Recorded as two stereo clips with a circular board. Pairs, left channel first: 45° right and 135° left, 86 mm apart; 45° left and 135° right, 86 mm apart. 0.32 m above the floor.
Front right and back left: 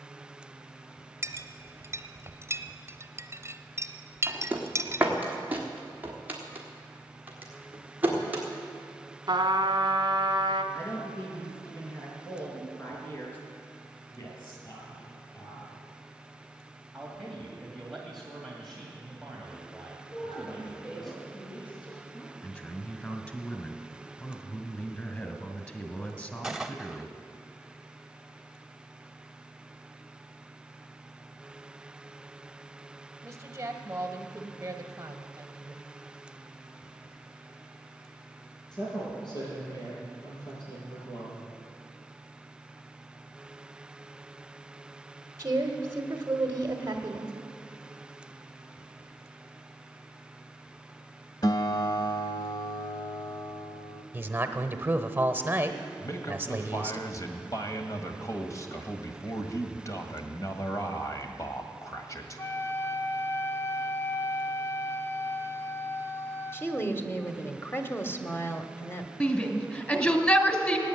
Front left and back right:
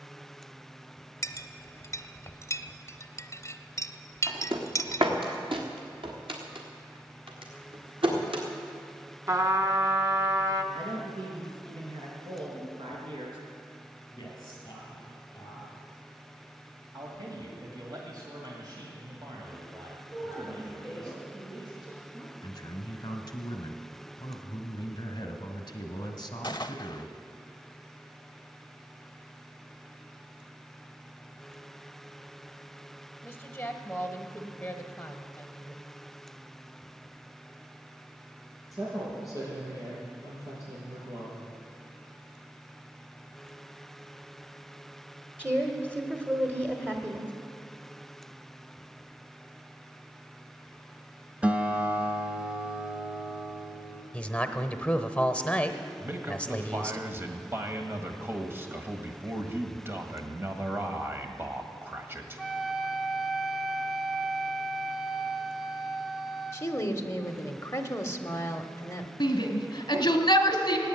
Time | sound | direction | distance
1.2 | a clink | 90° left | 0.7 m
4.3 | footsteps | 150° right | 2.5 m
9.3 | a trumpet | 175° left | 1.0 m
10.7 | a woman speaking | 110° right | 4.5 m
14.1 | a man speaking | straight ahead | 6.5 m
16.9 | a man speaking | 130° right | 2.5 m
20.1 | a woman speaking | 55° right | 4.5 m
22.4 | a man speaking | 25° left | 1.8 m
26.4 | a gunshot | 55° left | 0.8 m
33.2 | a woman speaking | 105° left | 1.0 m
38.7 | a woman speaking | 85° right | 7 m
45.4 | a woman speaking | 170° left | 1.2 m
51.4 | a guitar | 65° right | 0.9 m
54.1 | a man speaking | 105° left | 0.9 m
56.0 | a man speaking | 80° right | 1.6 m
62.4 | a flute | 50° right | 0.8 m
66.5 | a woman speaking | 5° left | 1.2 m
69.2 | a shout | 25° left | 1.7 m